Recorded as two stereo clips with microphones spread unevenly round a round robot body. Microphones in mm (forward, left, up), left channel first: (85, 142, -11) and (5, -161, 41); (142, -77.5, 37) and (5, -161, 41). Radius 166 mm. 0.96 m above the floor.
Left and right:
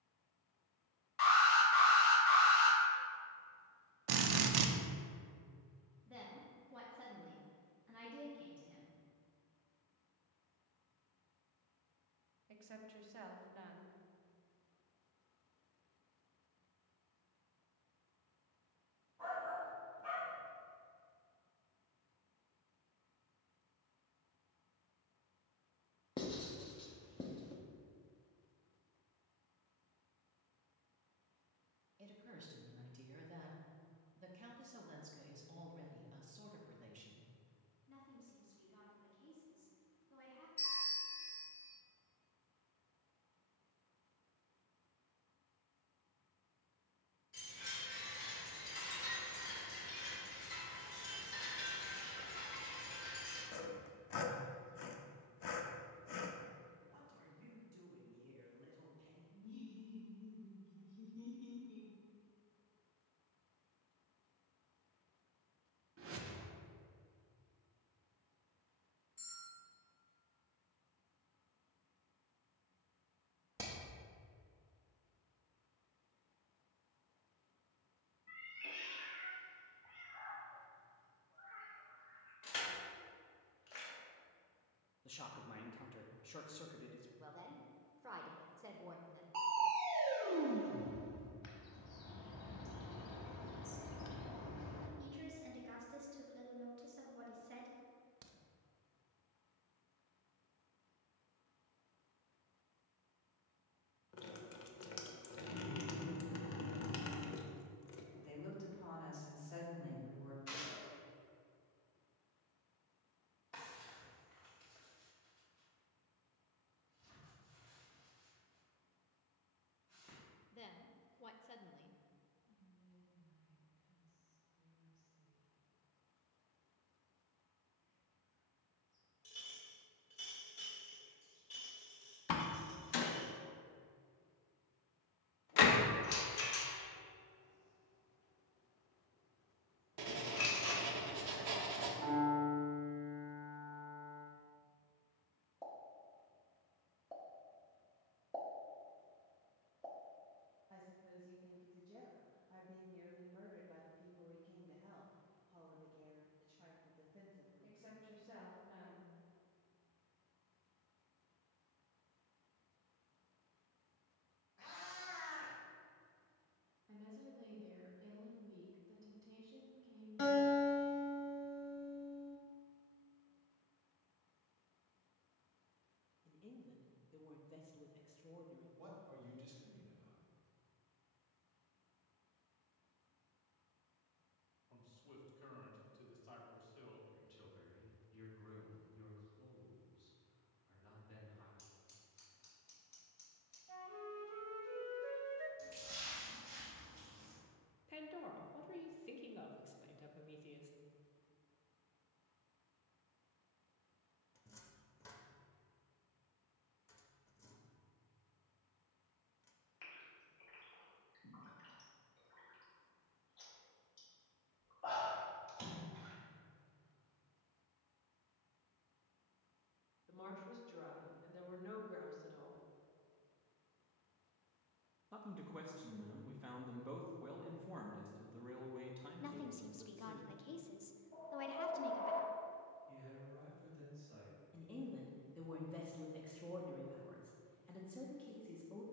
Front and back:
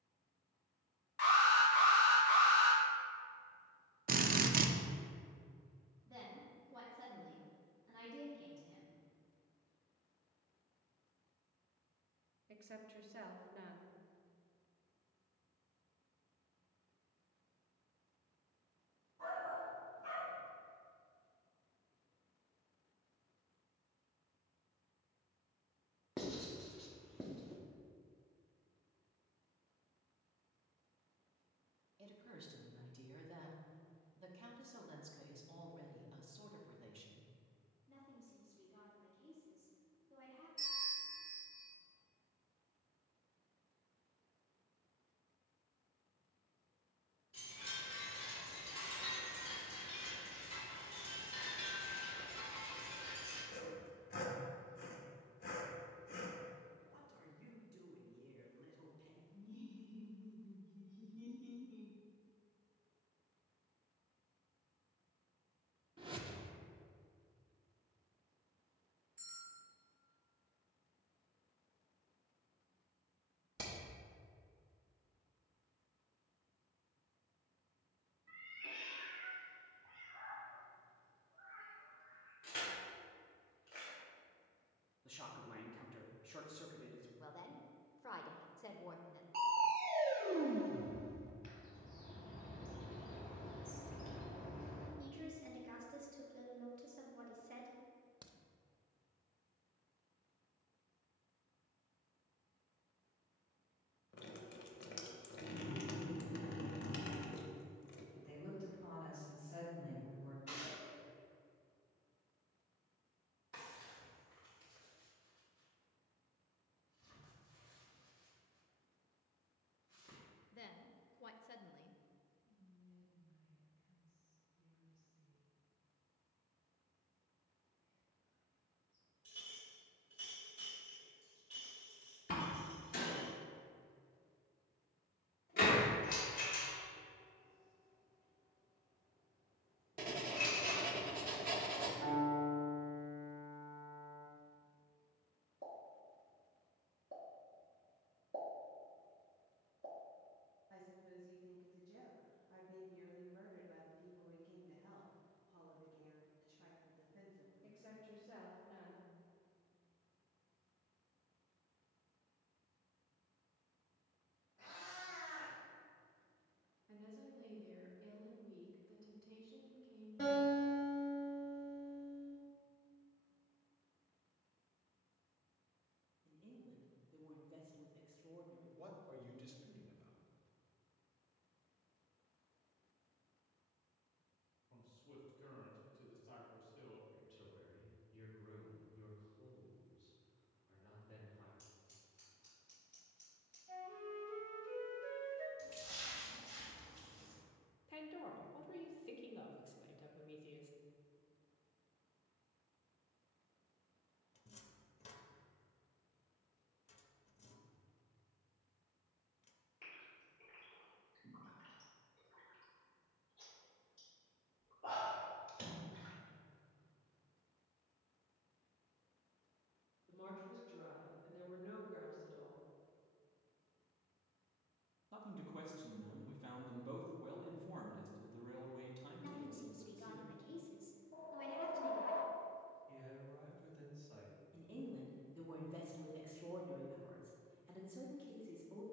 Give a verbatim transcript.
Then, quite suddenly, an idea came to him. Accept yourself, none. It occurs to me, my dear, that the Countess Olenska is already a sort of relation. Nothing seems to be gone from the cases, though I have... What are you doing here, little Penny? The shock of my encounter short-circuited his... Well then, Friday, said Wartman. Idris and Augustus took little notice of what he said. They looked upon us, and suddenly we were... Then, quite suddenly... Midnight conspiracy. I suppose you think it's a joke. I've been nearly murdered by the people we came to help. Paula began, a trifle defensively. Accept yourself, none. And as I lay there, ill and weak, the temptation came to... In England, the word vessel is extraordinary. What are you disputing about? From swift current to the Cypress Hill. Your jewelry, your groom, your clothes are not then high. Pandora, what are you thinking of? Exclaimed Epimetheus. The marsh was dry, and there were no grouse at all. Stopping to question them, we found them both well informed as to the railway timetable. Nothing seems to be gone from the cases, though I'd have to make a bet. He had arrived within sight. In England, the word vessel is extraordinary powers, and in certain cases both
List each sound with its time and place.
1.2 s an alarm: 55° left, 1.9 m
4.1 s a drill: 115° right, 0.5 m
6.1 s a woman speaking: 155° left, 0.9 m
12.5 s a woman speaking: 130° right, 0.7 m
19.2 s a shout: 165° left, 1.4 m
26.2 s writing: 120° left, 0.6 m
32.0 s a woman speaking: 175° right, 0.7 m
37.9 s a woman speaking: 130° left, 2 m
40.6 s a bell: 165° left, 0.6 m
47.3 s a chime: 140° left, 2 m
53.5 s sawing: 55° left, 0.7 m
56.8 s a man speaking: 130° right, 1.2 m
59.3 s laughter: 110° left, 1.6 m
66.0 s a whoosh: 125° right, 0.6 m
69.2 s a bell: 160° left, 2 m
73.6 s hammering: 175° left, 0.7 m
78.3 s a cat meowing: 150° left, 0.8 m
82.4 s crushing: 90° left, 1.7 m
85.0 s a man speaking: 125° left, 0.5 m
87.2 s a woman speaking: 15° right, 0.6 m
89.3 s crushing: 130° right, 0.6 m
91.4 s a bird: 75° left, 1.0 m
95.0 s a woman speaking: 165° right, 1.1 m
98.2 s a crack: 80° right, 0.6 m
104.1 s dripping: 25° left, 0.7 m
108.1 s a woman speaking: 85° left, 1.9 m
110.5 s a gunshot: 125° left, 1.5 m
113.5 s a drawer: 160° left, 1.4 m
120.5 s a woman speaking: 10° left, 0.5 m
122.4 s whispering: 165° left, 2 m
129.2 s a clink: 145° left, 2.0 m
132.3 s a door slam: 75° left, 0.7 m
136.0 s a rattle: 50° left, 0.9 m
140.0 s writing: 125° right, 0.7 m
142.0 s a piano: 140° right, 1.0 m
145.6 s a pop: 170° left, 0.6 m
150.7 s a woman speaking: 175° left, 0.6 m
157.6 s a woman speaking: 150° left, 1.3 m
164.6 s a cat meowing: 115° left, 1.7 m
166.9 s a woman speaking: 170° left, 1.5 m
170.2 s a guitar: 110° left, 0.9 m
176.2 s a woman speaking: 145° left, 0.6 m
178.8 s a man speaking: 140° right, 1.5 m
184.7 s a man speaking: 70° left, 1.4 m
187.1 s a man speaking: 120° left, 1.7 m
191.6 s scissors: 115° left, 2 m
193.7 s a flute: 145° right, 1.0 m
195.6 s a splash: 175° right, 2 m
197.9 s a woman speaking: 45° left, 0.7 m
204.3 s a cupboard door: 10° right, 0.5 m
209.8 s a gasp: 105° left, 1.9 m
215.5 s a splash: 115° right, 1.3 m
220.1 s a woman speaking: 95° left, 1.2 m
225.1 s a man speaking: 165° left, 0.6 m
229.2 s a woman speaking: 70° left, 0.7 m
231.1 s a whoosh: 5° left, 0.7 m
232.9 s a man speaking: 170° right, 2 m
234.5 s a woman speaking: 140° left, 0.8 m